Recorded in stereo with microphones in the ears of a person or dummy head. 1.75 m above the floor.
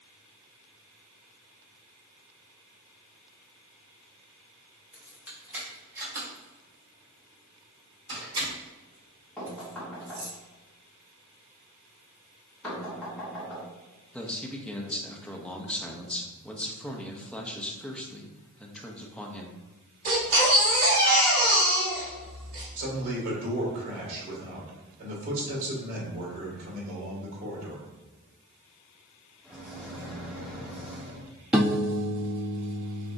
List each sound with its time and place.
4.9 s keys jangling: centre (ahead or behind), 0.8 m; by 10.4 s 30° right (ahead or behind), 4 m
9.4 s knocking: 5° left (ahead or behind), 1.6 m
14.1 s a man speaking: 5° left (ahead or behind), 0.7 m
20.1 s a baby crying: 40° right (ahead or behind), 1.9 m
22.8 s a man speaking: 50° right (ahead or behind), 1.9 m
29.4 s a microwave: 5° right (ahead or behind), 1.6 m
31.5 s a piano: 5° right (ahead or behind), 0.5 m